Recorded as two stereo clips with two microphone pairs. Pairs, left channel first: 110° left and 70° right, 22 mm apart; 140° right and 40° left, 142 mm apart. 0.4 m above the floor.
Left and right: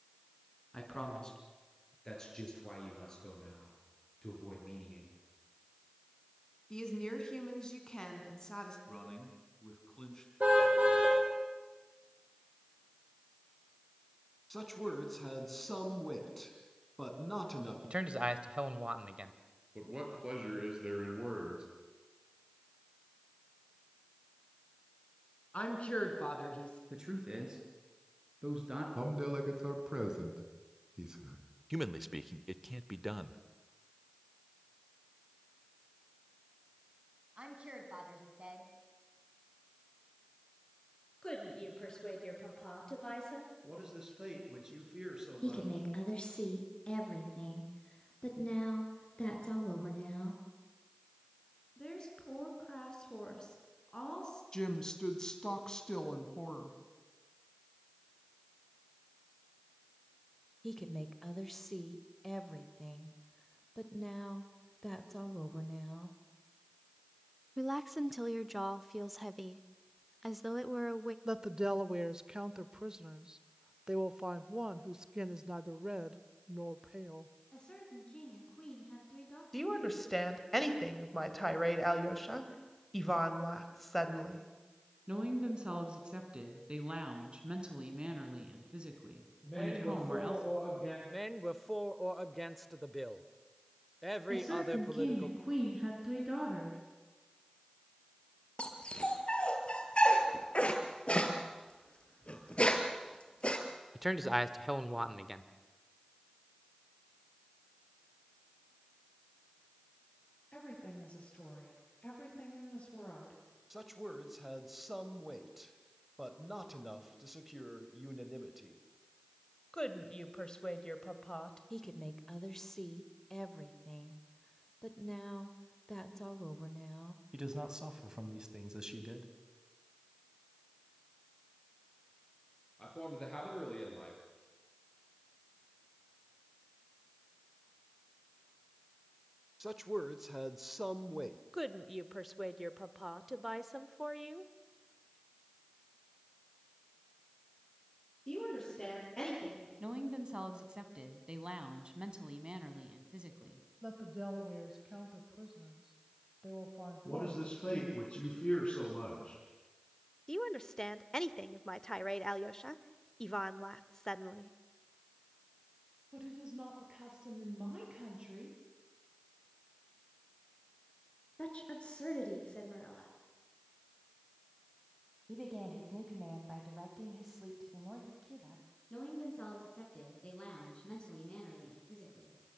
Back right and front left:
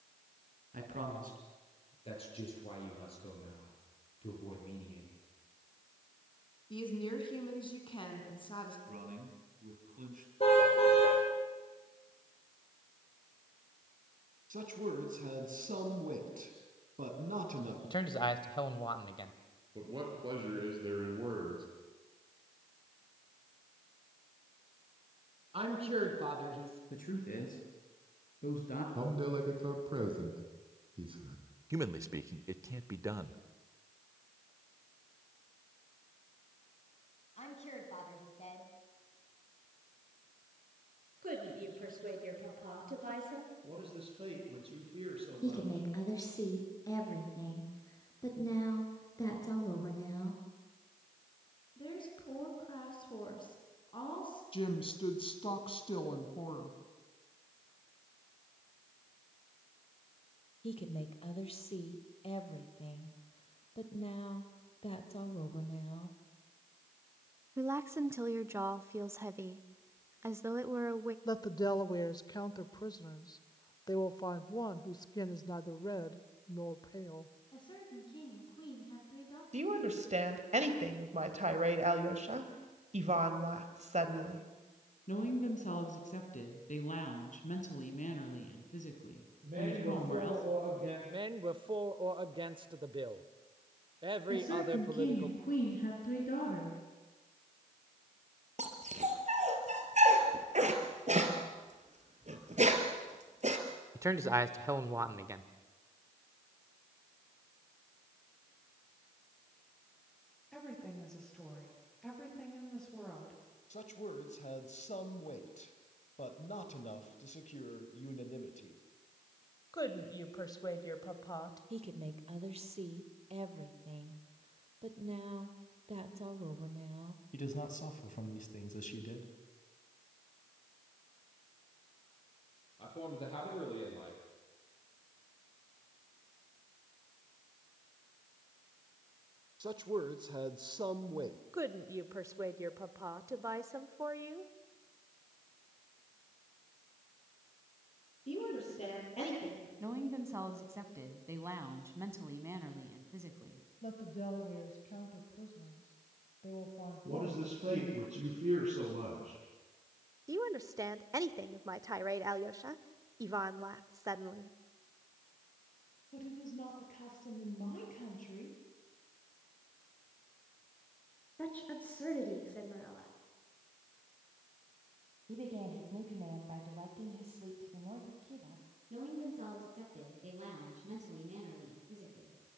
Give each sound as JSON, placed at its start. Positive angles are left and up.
{"t": 0.7, "sound": "a man speaking", "azimuth_deg": 55, "distance_m": 5.5}
{"t": 2.0, "sound": "a man speaking", "azimuth_deg": 175, "distance_m": 9.0}
{"t": 6.7, "sound": "a woman speaking", "azimuth_deg": 170, "distance_m": 4.5}
{"t": 8.9, "sound": "a man speaking", "azimuth_deg": 50, "distance_m": 4.5}
{"t": 10.4, "sound": "a car horn", "azimuth_deg": -95, "distance_m": 6.0}
{"t": 14.5, "sound": "a man speaking", "azimuth_deg": 30, "distance_m": 4.5}
{"t": 17.8, "sound": "a man speaking", "azimuth_deg": -90, "distance_m": 1.7}
{"t": 19.8, "sound": "a man speaking", "azimuth_deg": -15, "distance_m": 6.0}
{"t": 25.5, "sound": "a woman speaking", "azimuth_deg": 85, "distance_m": 4.5}
{"t": 26.9, "sound": "a man speaking", "azimuth_deg": -125, "distance_m": 5.5}
{"t": 28.9, "sound": "a man speaking", "azimuth_deg": -10, "distance_m": 4.0}
{"t": 31.7, "sound": "a man speaking", "azimuth_deg": 10, "distance_m": 0.9}
{"t": 37.4, "sound": "a woman speaking", "azimuth_deg": -100, "distance_m": 4.0}
{"t": 41.2, "sound": "a woman speaking", "azimuth_deg": 55, "distance_m": 7.5}
{"t": 43.6, "sound": "a man speaking", "azimuth_deg": -5, "distance_m": 6.5}
{"t": 45.4, "sound": "a woman speaking", "azimuth_deg": 155, "distance_m": 5.0}
{"t": 51.8, "sound": "a woman speaking", "azimuth_deg": 170, "distance_m": 6.0}
{"t": 54.5, "sound": "a woman speaking", "azimuth_deg": 175, "distance_m": 3.0}
{"t": 60.6, "sound": "a woman speaking", "azimuth_deg": -170, "distance_m": 1.7}
{"t": 67.6, "sound": "a woman speaking", "azimuth_deg": 10, "distance_m": 0.8}
{"t": 71.2, "sound": "a woman speaking", "azimuth_deg": -100, "distance_m": 1.0}
{"t": 77.5, "sound": "a woman speaking", "azimuth_deg": 165, "distance_m": 4.5}
{"t": 79.5, "sound": "a woman speaking", "azimuth_deg": 30, "distance_m": 2.5}
{"t": 85.1, "sound": "a woman speaking", "azimuth_deg": -110, "distance_m": 4.0}
{"t": 89.4, "sound": "a man speaking", "azimuth_deg": 30, "distance_m": 9.0}
{"t": 91.0, "sound": "a man speaking", "azimuth_deg": 25, "distance_m": 0.9}
{"t": 94.3, "sound": "a woman speaking", "azimuth_deg": -140, "distance_m": 4.0}
{"t": 98.6, "sound": "a dog barking", "azimuth_deg": 80, "distance_m": 2.5}
{"t": 104.0, "sound": "a man speaking", "azimuth_deg": 10, "distance_m": 1.2}
{"t": 110.5, "sound": "a woman speaking", "azimuth_deg": 135, "distance_m": 9.5}
{"t": 113.7, "sound": "a man speaking", "azimuth_deg": -150, "distance_m": 2.5}
{"t": 119.7, "sound": "a woman speaking", "azimuth_deg": 165, "distance_m": 2.5}
{"t": 121.7, "sound": "a woman speaking", "azimuth_deg": 45, "distance_m": 1.7}
{"t": 127.3, "sound": "a man speaking", "azimuth_deg": -125, "distance_m": 2.5}
{"t": 132.8, "sound": "a man speaking", "azimuth_deg": 170, "distance_m": 6.5}
{"t": 139.6, "sound": "a man speaking", "azimuth_deg": 5, "distance_m": 1.1}
{"t": 141.5, "sound": "a woman speaking", "azimuth_deg": 10, "distance_m": 1.2}
{"t": 148.3, "sound": "a woman speaking", "azimuth_deg": 180, "distance_m": 9.5}
{"t": 149.8, "sound": "a woman speaking", "azimuth_deg": -25, "distance_m": 2.5}
{"t": 153.8, "sound": "a woman speaking", "azimuth_deg": -140, "distance_m": 2.5}
{"t": 157.1, "sound": "a man speaking", "azimuth_deg": 75, "distance_m": 5.0}
{"t": 160.3, "sound": "a woman speaking", "azimuth_deg": 80, "distance_m": 0.9}
{"t": 166.1, "sound": "a woman speaking", "azimuth_deg": -115, "distance_m": 7.0}
{"t": 171.4, "sound": "a woman speaking", "azimuth_deg": 145, "distance_m": 5.5}
{"t": 175.3, "sound": "a woman speaking", "azimuth_deg": 10, "distance_m": 3.0}
{"t": 178.9, "sound": "a woman speaking", "azimuth_deg": 75, "distance_m": 5.0}